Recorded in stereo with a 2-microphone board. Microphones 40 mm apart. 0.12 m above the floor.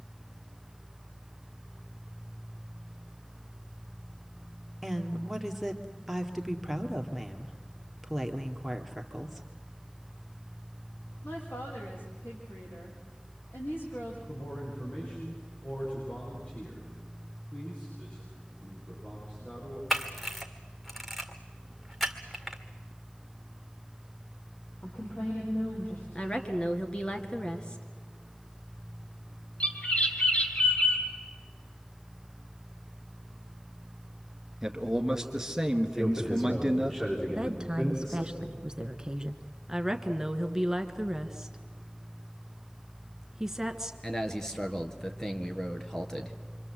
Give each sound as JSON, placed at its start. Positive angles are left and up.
{"t": 4.8, "sound": "a woman speaking", "side_deg": 0, "distance_m": 2.0}
{"t": 11.2, "sound": "a woman speaking", "side_deg": 75, "distance_m": 7.0}
{"t": 14.3, "sound": "a man speaking", "side_deg": 40, "distance_m": 8.0}
{"t": 19.9, "sound": "a camera shutter", "side_deg": 5, "distance_m": 2.0}
{"t": 24.8, "sound": "a woman speaking", "side_deg": 55, "distance_m": 6.5}
{"t": 26.1, "sound": "a woman speaking", "side_deg": 25, "distance_m": 2.0}
{"t": 29.6, "sound": "a bird", "side_deg": 35, "distance_m": 3.0}
{"t": 34.6, "sound": "a man speaking", "side_deg": -10, "distance_m": 2.0}
{"t": 35.9, "sound": "a man speaking", "side_deg": 15, "distance_m": 8.0}
{"t": 37.3, "sound": "a woman speaking", "side_deg": -20, "distance_m": 1.2}
{"t": 39.7, "sound": "a woman speaking", "side_deg": -10, "distance_m": 1.6}
{"t": 44.0, "sound": "a man speaking", "side_deg": 15, "distance_m": 2.0}